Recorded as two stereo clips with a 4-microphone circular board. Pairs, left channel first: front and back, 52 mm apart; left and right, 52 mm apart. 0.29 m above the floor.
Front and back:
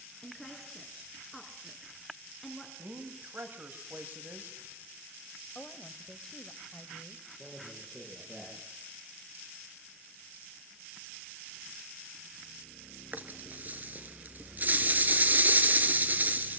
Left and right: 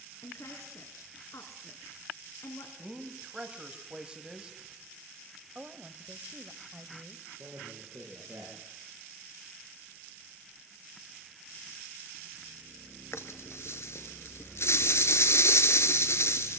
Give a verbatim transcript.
In Christchurch, Oxford. And what... Mean, treacherous place it is. Oh, I want to go too, I do. Don't let me say like that.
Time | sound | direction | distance
0.2 | a woman speaking | 85° left | 3.5 m
2.8 | a woman speaking | 155° right | 1.6 m
5.5 | a woman speaking | 40° right | 1.1 m
7.4 | a man speaking | 115° right | 6.5 m
13.1 | a rattle | 125° left | 1.4 m